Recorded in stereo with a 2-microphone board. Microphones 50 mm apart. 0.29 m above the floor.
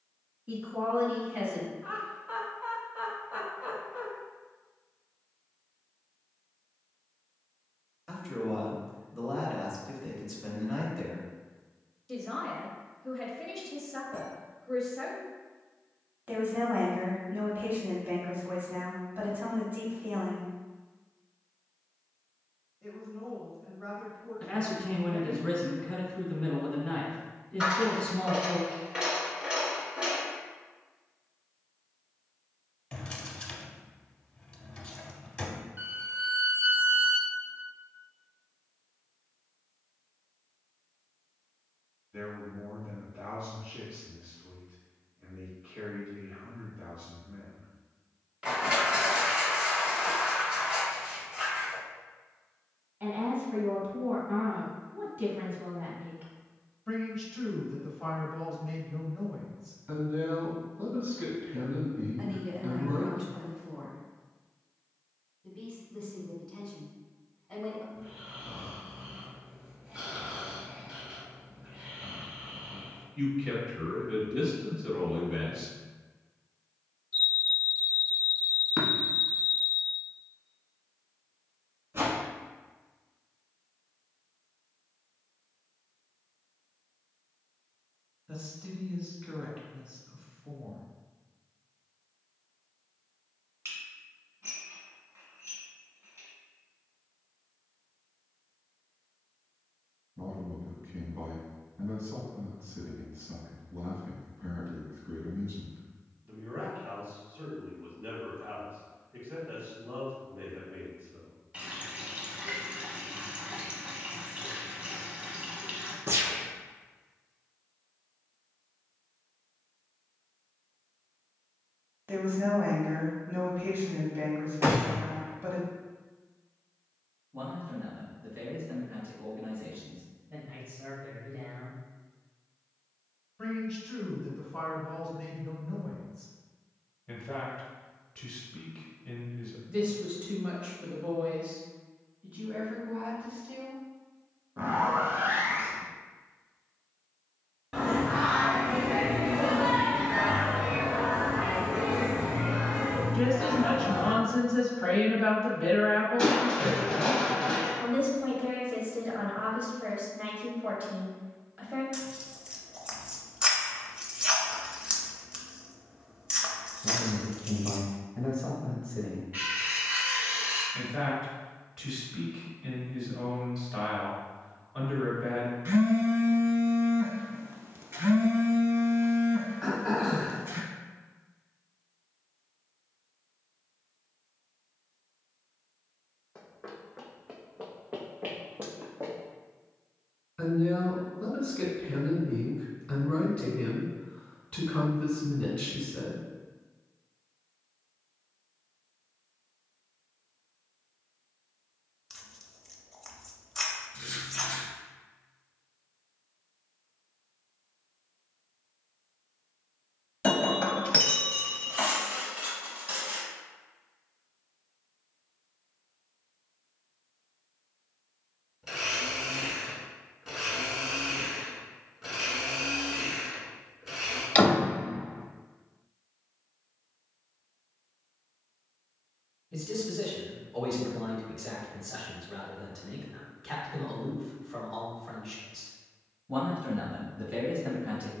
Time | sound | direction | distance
0.5 | a woman speaking | 35° right (ahead or behind) | 1.6 m
1.8 | laughter | 30° right (ahead or behind) | 1.5 m
8.1 | a man speaking | centre (ahead or behind) | 1.2 m
12.1 | a man speaking | 5° left (ahead or behind) | 1.0 m
14.1 | a clink | 45° right (ahead or behind) | 1.3 m
16.3 | a woman speaking | 40° right (ahead or behind) | 1.4 m
22.8 | a woman speaking | centre (ahead or behind) | 1.3 m
24.4 | a man speaking | 20° left (ahead or behind) | 1.6 m
27.6 | a dropped coin | 20° right (ahead or behind) | 1.7 m
32.9 | a drawer | 25° left (ahead or behind) | 0.6 m
35.8 | a violin | 45° right (ahead or behind) | 1.2 m
42.1 | a man speaking | 20° right (ahead or behind) | 1.6 m
48.4 | crushing | 20° right (ahead or behind) | 1.3 m
53.0 | a woman speaking | 40° right (ahead or behind) | 1.3 m
56.9 | a man speaking | 5° left (ahead or behind) | 1.3 m
59.9 | a woman speaking | 45° right (ahead or behind) | 1.5 m
62.2 | a woman speaking | 15° right (ahead or behind) | 1.1 m
65.4 | a woman speaking | 10° left (ahead or behind) | 1.1 m
67.9 | snoring | 20° right (ahead or behind) | 2.0 m
73.2 | a man speaking | 15° right (ahead or behind) | 1.4 m
77.1 | a fire alarm | 15° left (ahead or behind) | 1.9 m
78.8 | tapping | 15° right (ahead or behind) | 1.0 m
81.9 | a whoosh | 60° right (ahead or behind) | 0.9 m
88.3 | a woman speaking | 20° right (ahead or behind) | 1.2 m
93.7 | dishes clattering | 65° right (ahead or behind) | 1.8 m
100.2 | a man speaking | 55° right (ahead or behind) | 2.0 m
106.2 | a man speaking | 45° right (ahead or behind) | 1.7 m
111.5 | a running tap | 25° right (ahead or behind) | 0.9 m
116.1 | a gunshot | 65° right (ahead or behind) | 0.7 m
122.1 | a woman speaking | 50° right (ahead or behind) | 1.5 m
124.6 | a gunshot | 60° right (ahead or behind) | 1.7 m
127.3 | a man speaking | 45° right (ahead or behind) | 1.9 m
130.3 | a man speaking | 45° right (ahead or behind) | 1.9 m
133.4 | a man speaking | 15° left (ahead or behind) | 1.7 m
137.1 | a man speaking | 25° left (ahead or behind) | 1.0 m
139.7 | a woman speaking | 25° right (ahead or behind) | 1.1 m
142.2 | a woman speaking | 30° right (ahead or behind) | 1.5 m
144.6 | a zipper | 50° right (ahead or behind) | 0.7 m
147.7 | singing | 15° right (ahead or behind) | 1.4 m
153.1 | a woman speaking | 15° left (ahead or behind) | 1.3 m
156.2 | crushing | 15° left (ahead or behind) | 1.0 m
157.8 | a woman speaking | 35° right (ahead or behind) | 1.2 m
161.9 | tearing paper | 20° right (ahead or behind) | 0.7 m
166.8 | a man speaking | 25° left (ahead or behind) | 1.1 m
169.3 | cutlery clinking | 40° right (ahead or behind) | 1.2 m
170.7 | a man speaking | 15° right (ahead or behind) | 1.8 m
175.7 | a phone buzzing | 55° right (ahead or behind) | 0.5 m
179.6 | throat clearing | 5° right (ahead or behind) | 1.1 m
186.3 | running footsteps | 20° left (ahead or behind) | 0.8 m
190.4 | a woman speaking | 25° left (ahead or behind) | 1.7 m
202.1 | tearing paper | 5° left (ahead or behind) | 0.6 m
203.9 | writing | 25° left (ahead or behind) | 1.1 m
210.2 | breaking glass | 30° left (ahead or behind) | 0.6 m
211.7 | cutlery clinking | 40° right (ahead or behind) | 1.1 m
218.6 | a blender | 10° right (ahead or behind) | 1.4 m
224.3 | a door slam | 30° left (ahead or behind) | 0.6 m
229.5 | a man speaking | 5° left (ahead or behind) | 1.7 m
236.3 | a man speaking | 35° right (ahead or behind) | 1.1 m